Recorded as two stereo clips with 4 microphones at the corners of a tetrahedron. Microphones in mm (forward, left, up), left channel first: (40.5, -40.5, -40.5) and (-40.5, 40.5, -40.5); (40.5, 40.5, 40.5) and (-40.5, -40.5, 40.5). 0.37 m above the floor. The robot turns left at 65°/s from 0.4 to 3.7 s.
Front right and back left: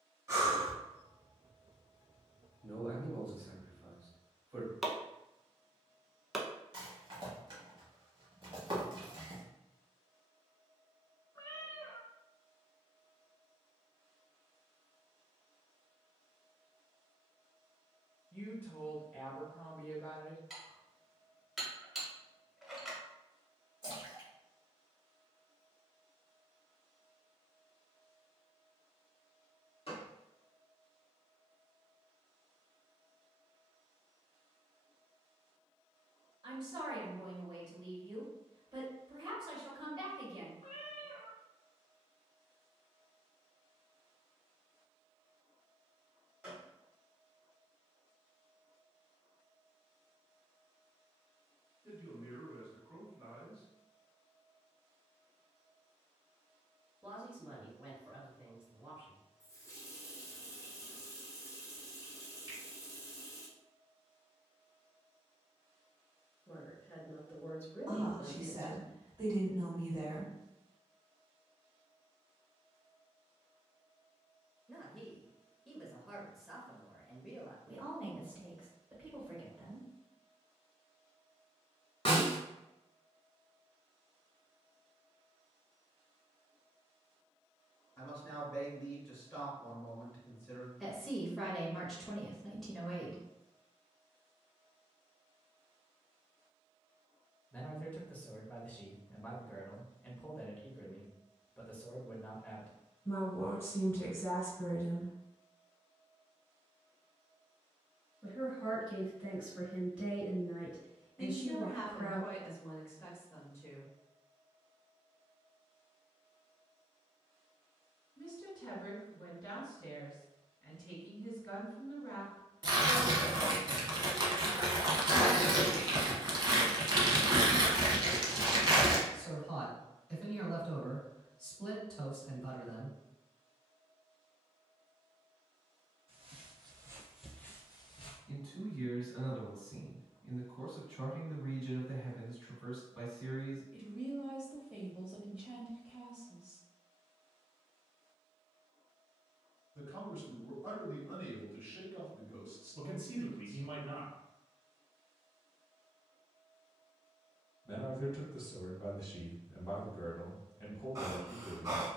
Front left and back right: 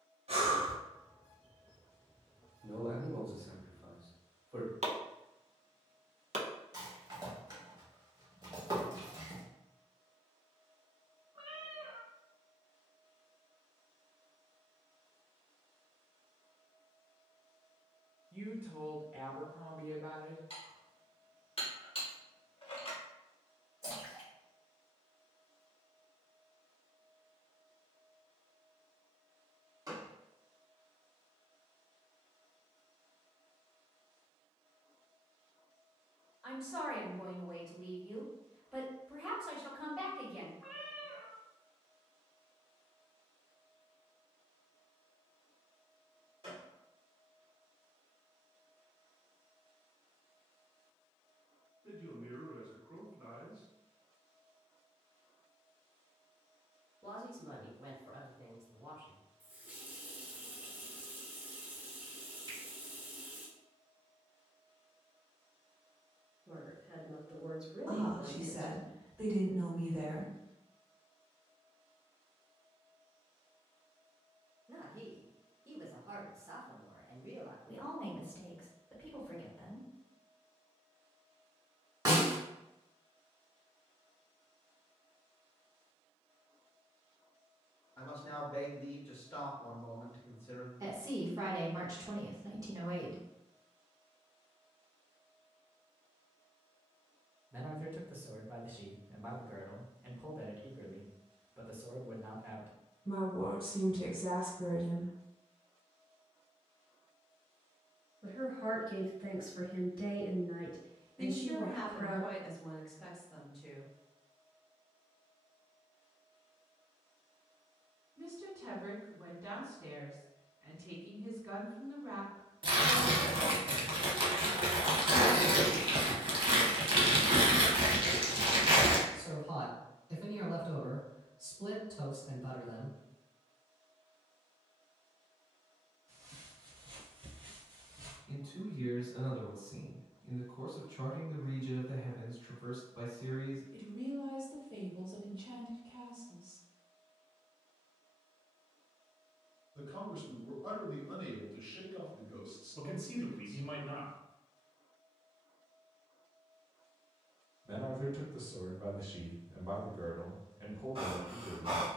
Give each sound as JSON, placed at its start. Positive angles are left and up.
{"t": 0.3, "sound": "breathing", "azimuth_deg": -160, "distance_m": 0.8}
{"t": 2.6, "sound": "a man speaking", "azimuth_deg": -105, "distance_m": 1.6}
{"t": 4.8, "sound": "chopping", "azimuth_deg": -135, "distance_m": 0.6}
{"t": 6.7, "sound": "a rattle", "azimuth_deg": 175, "distance_m": 1.0}
{"t": 11.3, "sound": "a cat meowing", "azimuth_deg": -105, "distance_m": 0.5}
{"t": 18.3, "sound": "a woman speaking", "azimuth_deg": -90, "distance_m": 0.8}
{"t": 20.5, "sound": "dishes clattering", "azimuth_deg": 45, "distance_m": 0.7}
{"t": 23.8, "sound": "a splash", "azimuth_deg": 175, "distance_m": 1.4}
{"t": 29.9, "sound": "a gunshot", "azimuth_deg": -75, "distance_m": 0.7}
{"t": 36.4, "sound": "a woman speaking", "azimuth_deg": 140, "distance_m": 1.7}
{"t": 40.6, "sound": "a cat meowing", "azimuth_deg": -45, "distance_m": 0.9}
{"t": 46.4, "sound": "a gunshot", "azimuth_deg": -150, "distance_m": 1.2}
{"t": 51.8, "sound": "a man speaking", "azimuth_deg": 170, "distance_m": 1.6}
{"t": 57.0, "sound": "a woman speaking", "azimuth_deg": -155, "distance_m": 1.5}
{"t": 59.4, "sound": "a running tap", "azimuth_deg": -70, "distance_m": 0.6}
{"t": 62.5, "sound": "a finger snap", "azimuth_deg": -175, "distance_m": 1.9}
{"t": 66.5, "sound": "a woman speaking", "azimuth_deg": -65, "distance_m": 0.9}
{"t": 67.9, "sound": "a woman speaking", "azimuth_deg": 160, "distance_m": 1.7}
{"t": 74.7, "sound": "a woman speaking", "azimuth_deg": -135, "distance_m": 0.9}
{"t": 77.7, "sound": "a woman speaking", "azimuth_deg": 85, "distance_m": 1.2}
{"t": 82.0, "sound": "a snare drum", "azimuth_deg": -75, "distance_m": 1.1}
{"t": 88.0, "sound": "a man speaking", "azimuth_deg": 5, "distance_m": 1.1}
{"t": 90.8, "sound": "a woman speaking", "azimuth_deg": -135, "distance_m": 0.9}
{"t": 97.5, "sound": "a man speaking", "azimuth_deg": -95, "distance_m": 0.8}
{"t": 103.0, "sound": "a woman speaking", "azimuth_deg": 15, "distance_m": 1.3}
{"t": 108.2, "sound": "a woman speaking", "azimuth_deg": -150, "distance_m": 1.9}
{"t": 111.2, "sound": "a woman speaking", "azimuth_deg": -45, "distance_m": 0.8}
{"t": 118.2, "sound": "a woman speaking", "azimuth_deg": -85, "distance_m": 2.0}
{"t": 122.6, "sound": "tearing paper", "azimuth_deg": -175, "distance_m": 0.6}
{"t": 129.1, "sound": "a man speaking", "azimuth_deg": -130, "distance_m": 1.8}
{"t": 136.1, "sound": "footsteps", "azimuth_deg": 165, "distance_m": 1.0}
{"t": 138.3, "sound": "a man speaking", "azimuth_deg": -130, "distance_m": 1.8}
{"t": 143.7, "sound": "a woman speaking", "azimuth_deg": -150, "distance_m": 1.0}
{"t": 149.8, "sound": "a man speaking", "azimuth_deg": -165, "distance_m": 1.9}
{"t": 152.8, "sound": "a man speaking", "azimuth_deg": 130, "distance_m": 1.5}
{"t": 157.7, "sound": "a man speaking", "azimuth_deg": -90, "distance_m": 1.7}
{"t": 160.9, "sound": "breathing", "azimuth_deg": -165, "distance_m": 1.9}